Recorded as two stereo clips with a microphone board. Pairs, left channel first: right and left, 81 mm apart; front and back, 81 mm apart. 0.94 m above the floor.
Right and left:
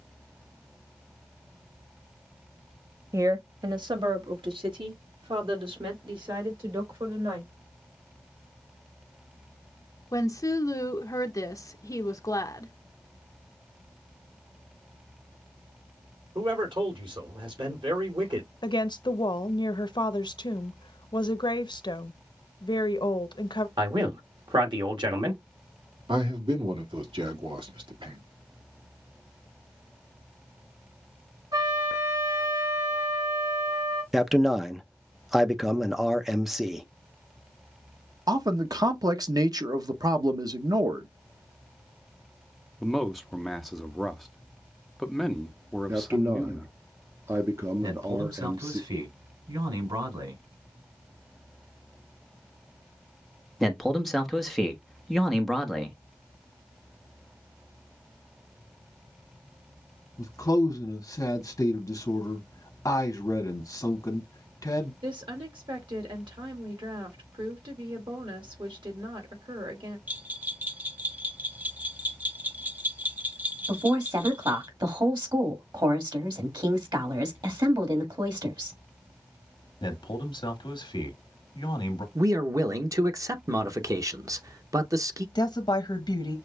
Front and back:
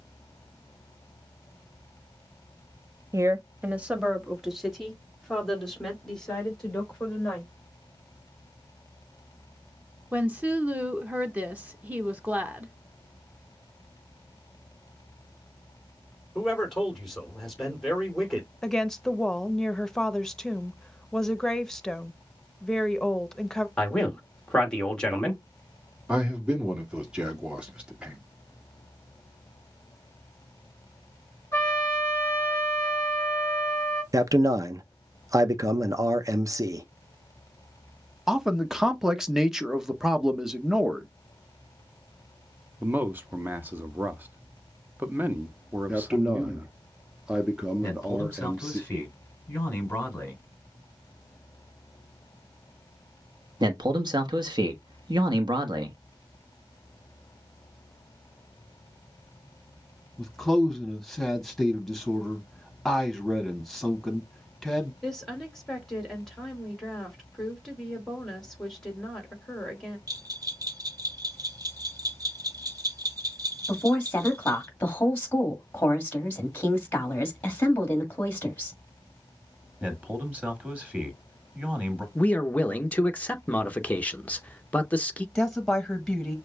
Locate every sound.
3.1 s a woman speaking: 140° left, 0.6 m; by 7.5 s 80° left, 3.5 m
10.1 s a woman speaking: 115° right, 0.7 m
16.4 s a man speaking: 90° left, 2.5 m
18.6 s a woman speaking: 85° right, 0.6 m
23.8 s a man speaking: 80° left, 1.4 m
26.1 s a man speaking: 100° left, 1.8 m
31.5 s a trumpet: 65° left, 3.5 m
34.1 s a man speaking: 175° left, 0.5 m
38.3 s a man speaking: 95° left, 0.7 m
42.8 s a man speaking: straight behind, 0.6 m
45.9 s a man speaking: 110° left, 0.8 m
47.8 s a man speaking: 70° left, 3.5 m
53.6 s a man speaking: straight behind, 1.0 m
60.2 s a man speaking: 85° right, 1.0 m
65.0 s a woman speaking: 85° left, 2.5 m
70.1 s a bell: 155° left, 0.6 m
73.7 s a woman speaking: 65° left, 1.9 m
79.8 s a man speaking: 110° right, 1.4 m
82.2 s a man speaking: 65° left, 0.6 m
85.3 s a woman speaking: 85° right, 0.8 m